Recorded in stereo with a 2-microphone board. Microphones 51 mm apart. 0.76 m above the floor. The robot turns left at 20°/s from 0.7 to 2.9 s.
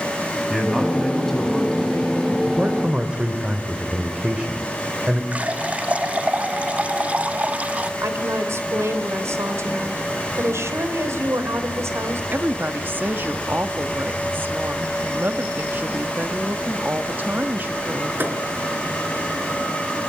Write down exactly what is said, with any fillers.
You're not connected to the work. Apart from our three factors of indication, and I cannot explain what I saw tonight, but as surely as you were out of this house, everybody says you're awful bright and smart. Mother thinks you'll be better looking all the time as you grow up.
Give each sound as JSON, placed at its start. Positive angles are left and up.
{"t": 0.5, "sound": "a man speaking", "azimuth_deg": -175, "distance_m": 6.5}
{"t": 2.5, "sound": "a man speaking", "side_deg": -30, "distance_m": 2.5}
{"t": 5.3, "sound": "a running tap", "side_deg": -30, "distance_m": 0.5}
{"t": 8.0, "sound": "a woman speaking", "side_deg": -65, "distance_m": 3.5}
{"t": 12.3, "sound": "a woman speaking", "side_deg": -40, "distance_m": 0.9}
{"t": 18.2, "sound": "a thud", "side_deg": -40, "distance_m": 3.0}